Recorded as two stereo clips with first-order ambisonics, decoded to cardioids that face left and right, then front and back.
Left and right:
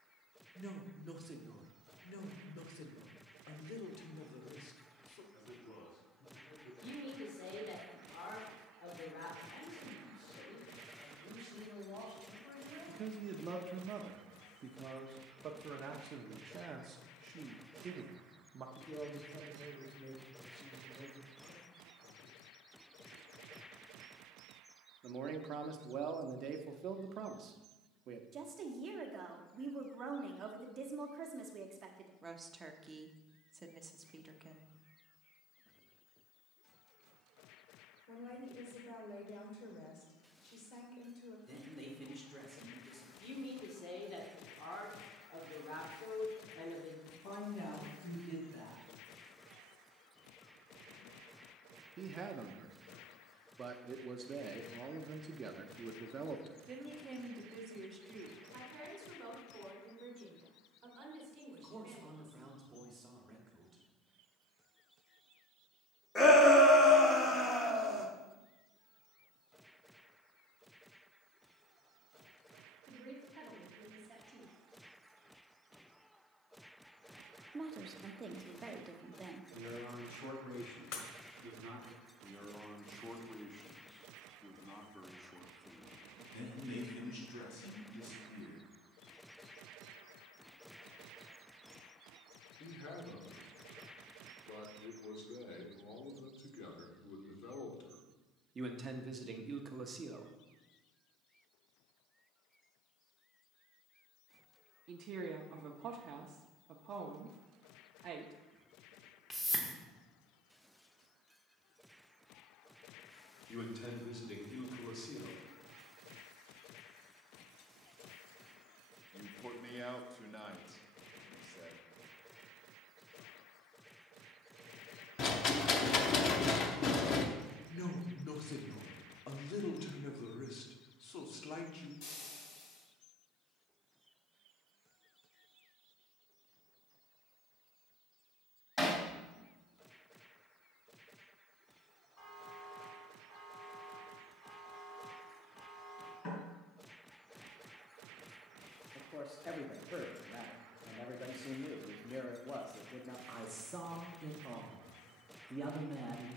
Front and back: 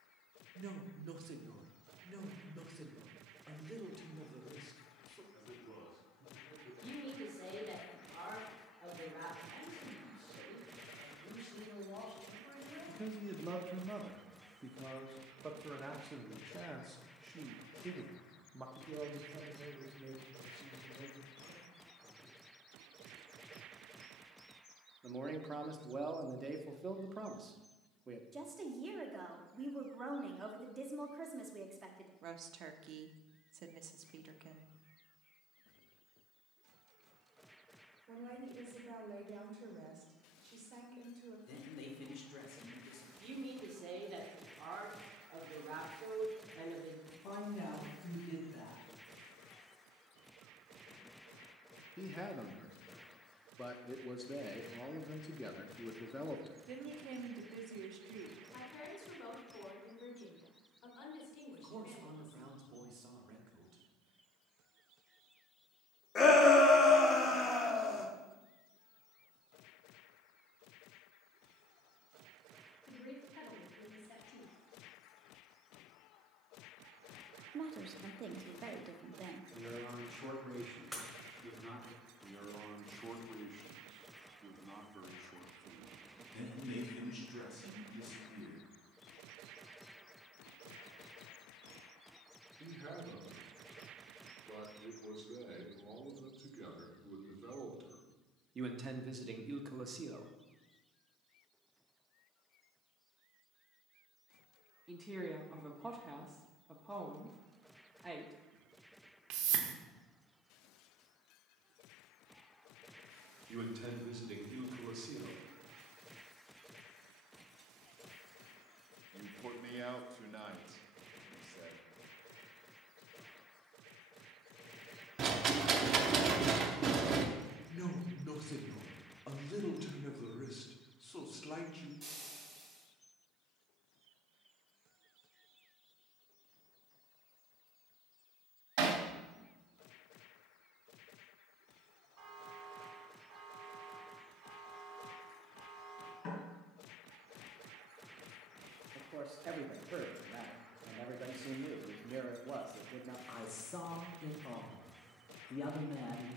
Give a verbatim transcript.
No, no, senor. No, no, senor. A little team of the risk. As it was. You mean to say that the part of the rat handsome safe loosely in lost for a year? Because he had loved her mother. Because, but for an accident of chance, she didn't. Machiavelli was made The morning promised well, and the day fulfilled the promise. We had Just a year ago, we were groaning over the dismal Christmas we expected. Roast turkey, said Missus Peterkin. When Lady Isabel lay down to rest, she sank into a... Then they finished dressing and disappeared. You mean to say that the art of the rhapsode and of the... Find out who did that. He had them, but it was they, all of them together, who had developed it. Then we came into busier street. My parents were both born in Virginia, of undistinguished... Of course, Farmer Brown's boys saw a redcoat. Matters and things were very different then. We are on short rations, with not. We are on short rations, with not very short food. Then they finished dressing and disappeared. He had them, but it was they, all of them together, who had developed her. You intend visiting Il Coloseo? Interior of a pothouse. A poem, eight. You intend visiting Il Coloseo? You put me out tonight, he said. No, no, senor. A little turn of the wrist, so slight you... Of course, everybody heard of the matter, and everybody soon knew whose mirror it was that did not. I saw it all. The other man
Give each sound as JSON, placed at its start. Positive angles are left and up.
{"t": 0.6, "sound": "a woman speaking", "azimuth_deg": 155, "distance_m": 1.0}
{"t": 2.0, "sound": "a woman speaking", "azimuth_deg": 95, "distance_m": 1.4}
{"t": 5.3, "sound": "a man speaking", "azimuth_deg": 115, "distance_m": 4.0}
{"t": 6.8, "sound": "a man speaking", "azimuth_deg": 80, "distance_m": 2.0}
{"t": 9.5, "sound": "a man speaking", "azimuth_deg": 40, "distance_m": 3.5}
{"t": 12.9, "sound": "a man speaking", "azimuth_deg": -115, "distance_m": 0.6}
{"t": 18.8, "sound": "a man speaking", "azimuth_deg": 155, "distance_m": 1.0}
{"t": 25.0, "sound": "a man speaking", "azimuth_deg": -115, "distance_m": 0.7}
{"t": 28.3, "sound": "a woman speaking", "azimuth_deg": -120, "distance_m": 1.0}
{"t": 32.2, "sound": "a woman speaking", "azimuth_deg": -165, "distance_m": 0.7}
{"t": 38.1, "sound": "a woman speaking", "azimuth_deg": 130, "distance_m": 2.0}
{"t": 41.5, "sound": "a man speaking", "azimuth_deg": 10, "distance_m": 2.0}
{"t": 43.2, "sound": "a man speaking", "azimuth_deg": 135, "distance_m": 1.3}
{"t": 47.2, "sound": "a woman speaking", "azimuth_deg": 50, "distance_m": 3.5}
{"t": 52.0, "sound": "a man speaking", "azimuth_deg": -75, "distance_m": 0.5}
{"t": 56.7, "sound": "a woman speaking", "azimuth_deg": -175, "distance_m": 1.2}
{"t": 58.5, "sound": "a woman speaking", "azimuth_deg": -40, "distance_m": 2.5}
{"t": 61.5, "sound": "a man speaking", "azimuth_deg": -160, "distance_m": 1.6}
{"t": 66.2, "sound": "a shout", "azimuth_deg": 30, "distance_m": 1.4}
{"t": 72.9, "sound": "a woman speaking", "azimuth_deg": -20, "distance_m": 1.7}
{"t": 77.5, "sound": "a woman speaking", "azimuth_deg": -150, "distance_m": 0.6}
{"t": 79.5, "sound": "a man speaking", "azimuth_deg": 85, "distance_m": 4.0}
{"t": 80.9, "sound": "breaking glass", "azimuth_deg": 80, "distance_m": 1.2}
{"t": 82.2, "sound": "a man speaking", "azimuth_deg": 175, "distance_m": 0.7}
{"t": 86.3, "sound": "a man speaking", "azimuth_deg": 65, "distance_m": 3.5}
{"t": 92.6, "sound": "a man speaking", "azimuth_deg": 110, "distance_m": 1.7}
{"t": 98.5, "sound": "a man speaking", "azimuth_deg": -140, "distance_m": 0.8}
{"t": 104.9, "sound": "a woman speaking", "azimuth_deg": -100, "distance_m": 0.7}
{"t": 109.3, "sound": "a whoosh", "azimuth_deg": 170, "distance_m": 1.0}
{"t": 113.5, "sound": "a man speaking", "azimuth_deg": 150, "distance_m": 1.5}
{"t": 119.1, "sound": "a man speaking", "azimuth_deg": -170, "distance_m": 0.7}
{"t": 125.2, "sound": "a rattle", "azimuth_deg": 130, "distance_m": 0.8}
{"t": 127.7, "sound": "a woman speaking", "azimuth_deg": 70, "distance_m": 1.4}
{"t": 132.0, "sound": "frying", "azimuth_deg": 100, "distance_m": 2.5}
{"t": 138.8, "sound": "hammering", "azimuth_deg": 170, "distance_m": 2.0}
{"t": 142.2, "sound": "a buzzer", "azimuth_deg": 150, "distance_m": 3.0}
{"t": 146.2, "sound": "knocking", "azimuth_deg": 35, "distance_m": 4.5}
{"t": 148.9, "sound": "a man speaking", "azimuth_deg": 155, "distance_m": 0.6}
{"t": 153.3, "sound": "a man speaking", "azimuth_deg": -30, "distance_m": 0.8}